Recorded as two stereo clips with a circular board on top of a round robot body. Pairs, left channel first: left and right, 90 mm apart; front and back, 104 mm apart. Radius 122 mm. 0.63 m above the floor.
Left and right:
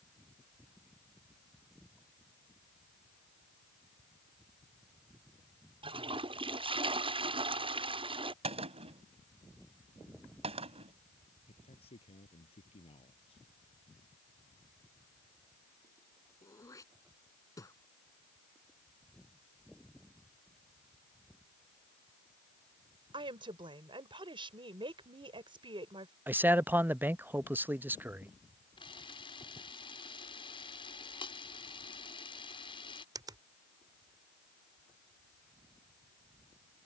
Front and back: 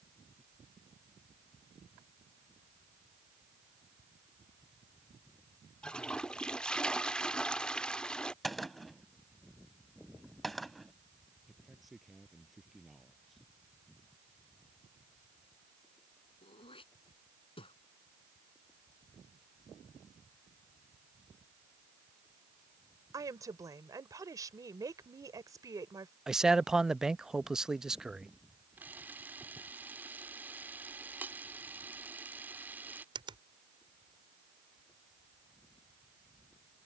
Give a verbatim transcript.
Taxi cab and fifty dollars. I am to blame, and punish me. Make me expiate my... I sat upon the bank, hopelessly discouraged.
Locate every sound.
5.8 s a toilet flushing: 80° right
8.4 s a gunshot: 90° right
11.5 s a man speaking: 90° left
16.4 s throat clearing: 35° left
23.1 s a woman speaking: 120° right
26.3 s a man speaking: 105° right
28.8 s a camera shutter: 110° left
33.1 s a finger snap: 135° right